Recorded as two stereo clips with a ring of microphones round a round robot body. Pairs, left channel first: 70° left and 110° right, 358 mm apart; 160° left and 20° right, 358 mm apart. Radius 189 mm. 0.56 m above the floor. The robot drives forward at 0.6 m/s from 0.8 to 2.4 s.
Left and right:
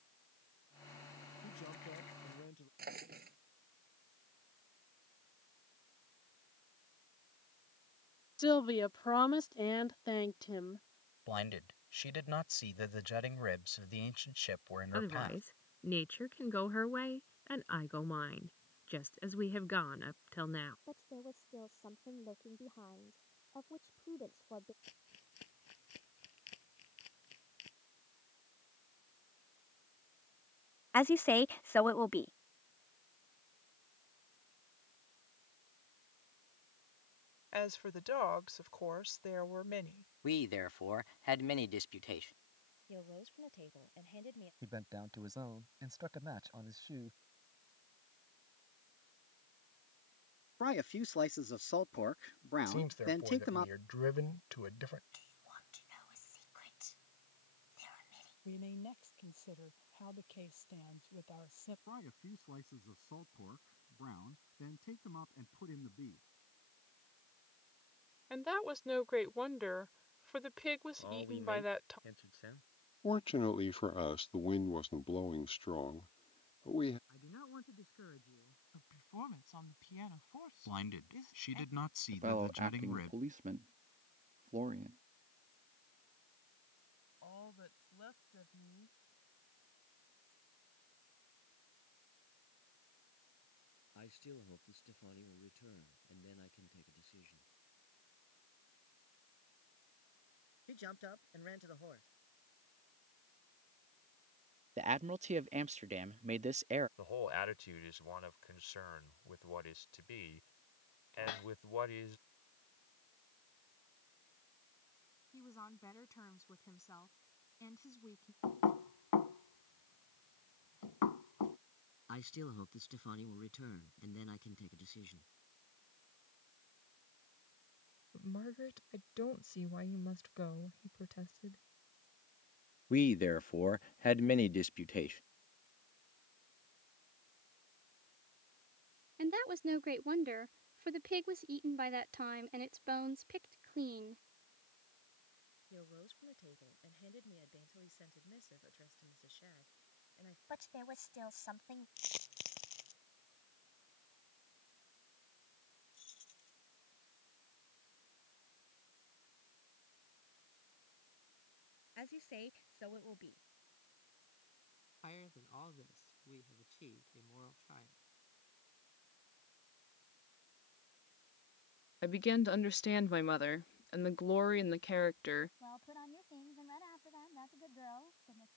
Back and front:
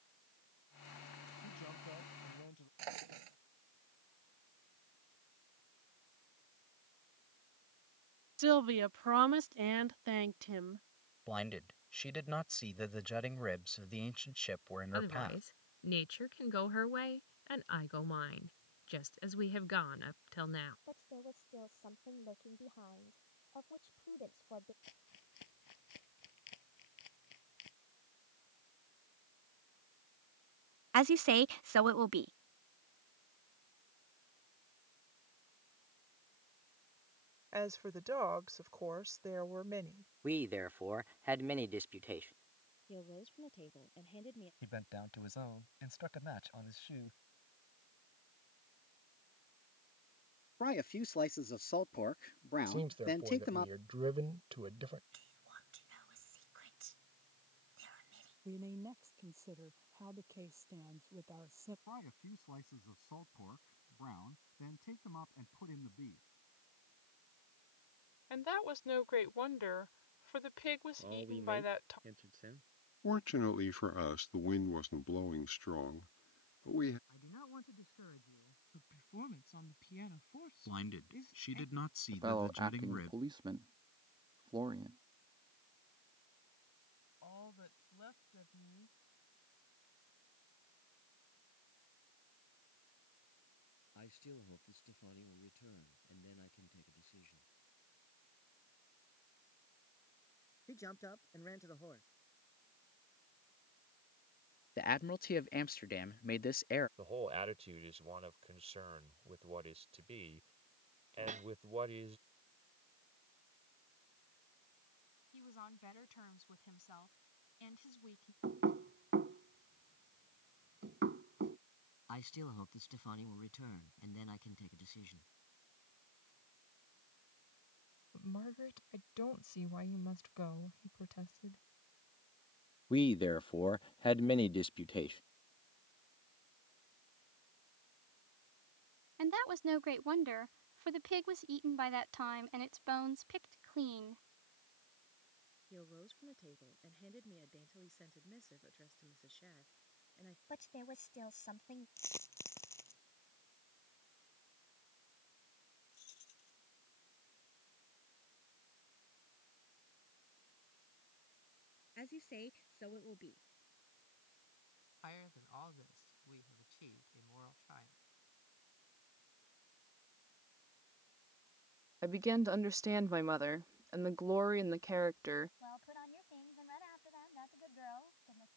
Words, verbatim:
He jumped up and ran to the... Sylvia promised and thanked him. Blinded, she did not see that the jutting ribs of the ancient ship were in her path. Nature can go her way, and I go mine, just as we have gone up till now. But there was still something lurking behind, of which Prudence forbid. As you say, so it will be. As for the dogs, of course, there were many. We, therefore, had many disputations. He arose from the table and handed me... He bent down to his own and struck a match on his shoe. Fry a few slices of salt pork, brown, Seems, then take them up... we are driven to a different... Do you want to know a secret? There are many. We may next consider how the case stands with our... Fry a few slices of salt pork, brown, then take them up and put in the beef. And that was no great wonder, for the pig was All eaten by that time. Fortunately for us, the wind wasn't blowing strong, but we... I do not want to discourage you. The performance on the piano force... Blinded, she did not see the, the jutting rib. Policeman, Florian. All that's left of me... I still hope that Stefani will return, and then I can take a decision. He jumped up and ran to the horse. The Admiralty of Amsterdam made this error. The whole attitude is one of concern with what is to be, and with what is... He was on better terms with himself and his weakness. I still hope that Stefani will return, and then I can take a decision. But Margaret, I don't see why you must go, he protested. We, therefore, had many disputations. And that was no great wonder, for the pig was eaten by that time, and its bones picked clean. He arose from the table and handed me a daintily scented missive addressed to Missus Shagg, and I... But there was still something... As you say, so it will be. Higher than all this, we have achieved a moral triumph. I began to understand my mother, and the glory in the character. Well, put on your things and run after them. That's a good girl, said Miss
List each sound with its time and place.
1.4 s a man speaking: 120° left; by 2.7 s 125° left
2.8 s a drawer: 45° right
8.4 s a woman speaking: 10° right
11.3 s a man speaking: 70° left
14.9 s a woman speaking: 155° left
20.9 s a woman speaking: 150° left
24.8 s crumpling: 120° left
30.9 s a woman speaking: 15° right
37.5 s a woman speaking: 60° left
40.2 s a man speaking: 60° left
42.9 s a woman speaking: 80° left
44.6 s a man speaking: 170° left
50.6 s a man speaking: 105° left
52.7 s a man speaking: 55° left
55.1 s whispering: 35° left
58.5 s a man speaking: 60° left
61.9 s a man speaking: 125° left
68.3 s a woman speaking: 160° left
71.0 s a man speaking: 45° left
73.0 s a man speaking: 135° left
77.1 s a man speaking: 120° left
78.7 s a woman speaking: 95° left
80.7 s a man speaking: 105° left
82.1 s a man speaking: 80° right
87.2 s a woman speaking: 115° left
94.0 s a man speaking: 115° left
100.7 s a man speaking: 75° left
104.8 s a man speaking: 165° right
107.0 s a man speaking: 50° left
111.2 s a whoosh: 50° left
115.3 s a woman speaking: 150° left
118.4 s knocking: 40° left
122.1 s a man speaking: 125° left
128.1 s a woman speaking: 125° left
132.9 s a man speaking: 100° left
139.2 s a woman speaking: 50° right
145.7 s a woman speaking: 70° left
150.5 s a woman speaking: 90° left
152.0 s a dropped coin: 75° left
155.9 s keys jangling: 125° left
162.0 s a woman speaking: 90° left
165.0 s a man speaking: 140° left
172.0 s a woman speaking: 50° left
175.6 s a woman speaking: 145° left